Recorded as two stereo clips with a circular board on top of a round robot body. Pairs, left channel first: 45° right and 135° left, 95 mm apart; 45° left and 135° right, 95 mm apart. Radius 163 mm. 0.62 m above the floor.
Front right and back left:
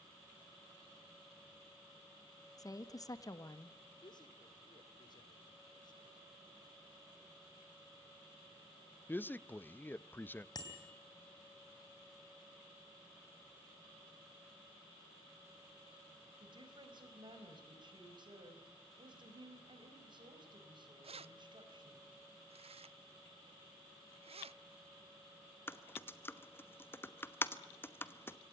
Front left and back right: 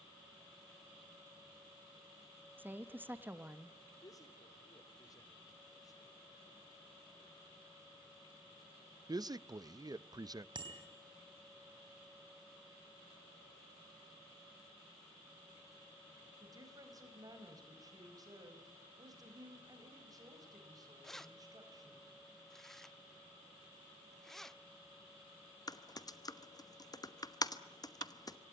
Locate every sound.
2.6 s a woman speaking: 75° right, 1.4 m
4.0 s a man speaking: 5° right, 3 m
9.1 s a man speaking: 110° right, 0.6 m
10.6 s a bicycle bell: 95° right, 3.5 m
16.4 s a woman speaking: 175° left, 4.5 m
21.0 s keys jangling: 130° left, 0.9 m
25.7 s typing on a keyboard: 15° left, 1.3 m